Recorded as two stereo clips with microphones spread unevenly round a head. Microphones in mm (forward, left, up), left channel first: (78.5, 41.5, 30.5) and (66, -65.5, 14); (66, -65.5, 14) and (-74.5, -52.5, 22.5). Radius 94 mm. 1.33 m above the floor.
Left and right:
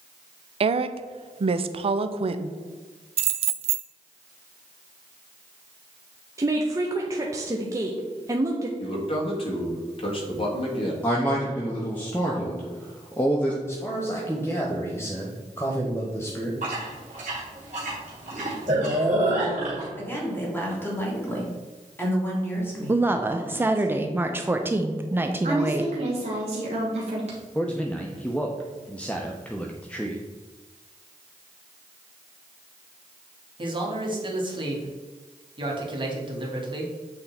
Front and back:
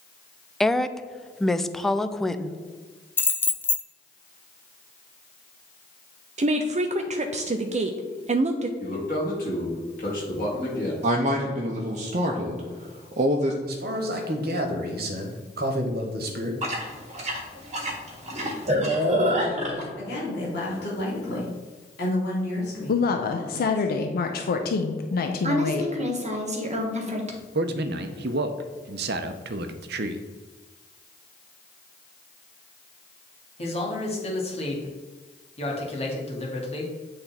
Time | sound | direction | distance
0.6 | a woman speaking | 90° right | 0.5 m
3.2 | keys jangling | 80° right | 0.5 m
6.4 | a woman speaking | 150° right | 0.5 m
8.8 | a man speaking | 45° left | 2.5 m
11.0 | a man speaking | 165° left | 0.6 m
13.6 | a man speaking | 160° left | 1.1 m
16.6 | chewing | 145° right | 1.7 m
20.0 | a woman speaking | 15° left | 3 m
22.9 | a woman speaking | 20° right | 0.6 m
25.4 | a woman speaking | 145° right | 1.4 m
27.6 | a man speaking | 165° left | 0.5 m
33.6 | a man speaking | 50° right | 2 m